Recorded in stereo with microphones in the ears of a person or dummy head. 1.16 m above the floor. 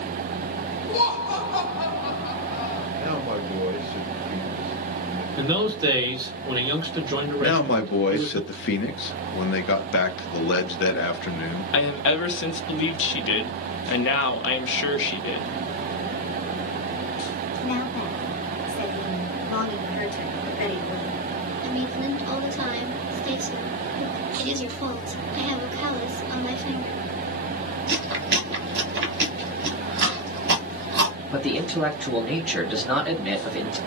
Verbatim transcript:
Now my boys at the Phoenix. In those days, when a youngster joined the regiment... Now my boys at the Phoenix, when they got back to the ledge that afternoon... I have ever since believed she did, and now I am sure she did. Now then, said he, longing to hurt her, but Betty wouldn't. I make limp all the time, Stacy. It is your fault. I have a callus on my finger. But the intellectual nature does not admit of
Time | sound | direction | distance
0.9 | laughter | 80° left | 1.5 m
3.0 | a man speaking | 35° right (ahead or behind) | 0.5 m
5.4 | a man speaking | 25° right (ahead or behind) | 0.9 m
7.4 | a man speaking | 60° left (ahead or behind) | 0.5 m
11.7 | a woman speaking | 70° left (ahead or behind) | 0.5 m
17.6 | a woman speaking | 75° left (ahead or behind) | 1.6 m
21.6 | a woman speaking | 40° right (ahead or behind) | 0.9 m
27.9 | chewing | 65° right (ahead or behind) | 0.8 m
31.3 | a man speaking | 5° right (ahead or behind) | 0.9 m